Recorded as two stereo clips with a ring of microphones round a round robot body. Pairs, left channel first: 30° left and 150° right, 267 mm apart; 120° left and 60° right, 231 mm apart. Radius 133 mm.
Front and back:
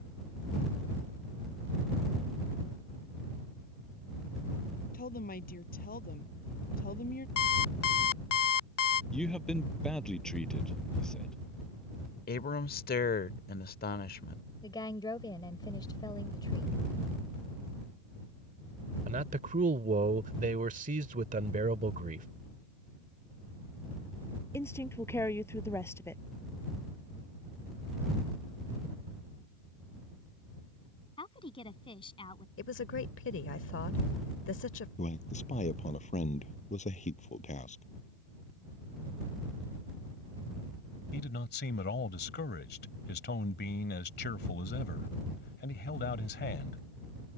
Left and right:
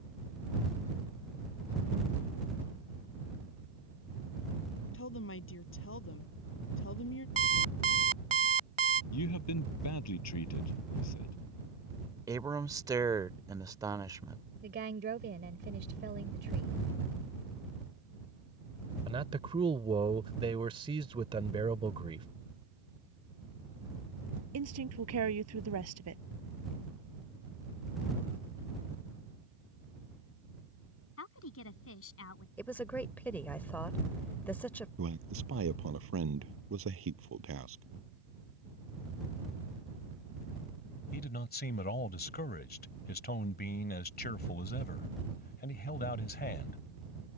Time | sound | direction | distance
4.9 | a woman speaking | 90° left | ?
7.4 | an alarm clock | 5° right | ?
9.1 | a man speaking | 120° left | ?
12.3 | a man speaking | 5° left | ?
14.6 | a woman speaking | 40° right | ?
19.1 | a man speaking | 115° right | ?
24.5 | a woman speaking | 50° right | ?
31.2 | a woman speaking | 100° left | ?
32.6 | a woman speaking | 40° left | ?
35.0 | a man speaking | 35° right | ?
41.1 | a man speaking | 80° left | ?